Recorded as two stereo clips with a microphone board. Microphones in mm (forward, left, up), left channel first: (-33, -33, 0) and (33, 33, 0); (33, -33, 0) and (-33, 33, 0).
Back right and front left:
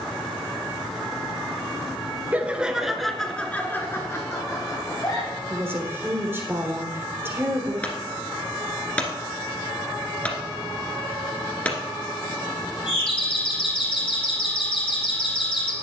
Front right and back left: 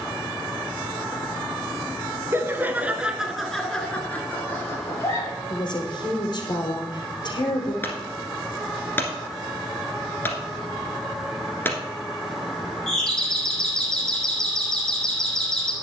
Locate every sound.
2.3 s laughter: 100° left, 1.2 m; by 5.3 s 100° right, 1.9 m
5.5 s a woman speaking: 15° right, 3 m
7.8 s a clunk: 80° right, 1.7 m
12.9 s a doorbell: 130° right, 5.5 m